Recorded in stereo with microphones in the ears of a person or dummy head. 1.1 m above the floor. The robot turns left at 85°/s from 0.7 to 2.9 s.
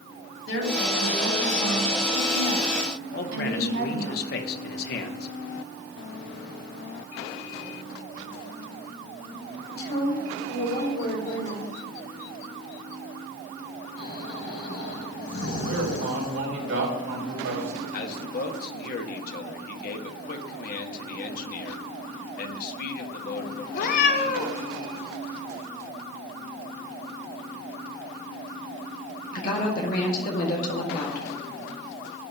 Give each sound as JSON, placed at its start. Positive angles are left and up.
{"t": 0.5, "sound": "a woman speaking", "azimuth_deg": 105, "distance_m": 4.0}
{"t": 3.1, "sound": "a man speaking", "side_deg": 60, "distance_m": 1.2}
{"t": 9.7, "sound": "a woman speaking", "side_deg": 60, "distance_m": 4.0}
{"t": 14.0, "sound": "snoring", "side_deg": 90, "distance_m": 5.0}
{"t": 15.7, "sound": "a man speaking", "side_deg": -80, "distance_m": 4.0}
{"t": 17.9, "sound": "a man speaking", "side_deg": 60, "distance_m": 1.4}
{"t": 23.7, "sound": "a cat meowing", "side_deg": 55, "distance_m": 1.2}
{"t": 29.3, "sound": "a woman speaking", "side_deg": 55, "distance_m": 1.8}